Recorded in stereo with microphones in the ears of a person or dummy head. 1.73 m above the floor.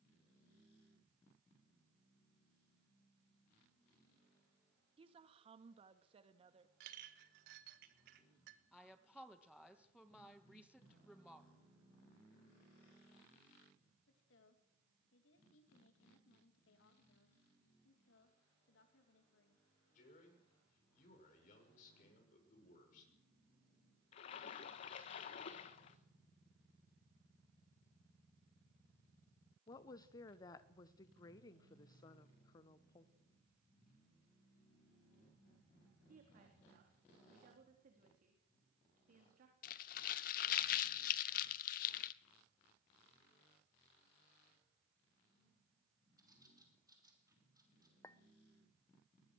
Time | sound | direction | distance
5.0 | a woman speaking | 30° right (ahead or behind) | 1.9 m
6.8 | a clink | 55° right (ahead or behind) | 1.2 m
8.7 | a woman speaking | 15° left (ahead or behind) | 1.8 m
14.1 | a woman speaking | 80° left | 3 m
19.9 | a man speaking | 65° left (ahead or behind) | 7 m
24.1 | a splash | 35° left (ahead or behind) | 1.4 m
29.7 | a woman speaking | 20° left (ahead or behind) | 1.2 m
36.1 | a woman speaking | 55° right (ahead or behind) | 4 m
39.6 | crumpling | 70° left (ahead or behind) | 1.1 m
46.2 | a bird | 25° right (ahead or behind) | 3 m
48.0 | a clink | 25° left (ahead or behind) | 0.8 m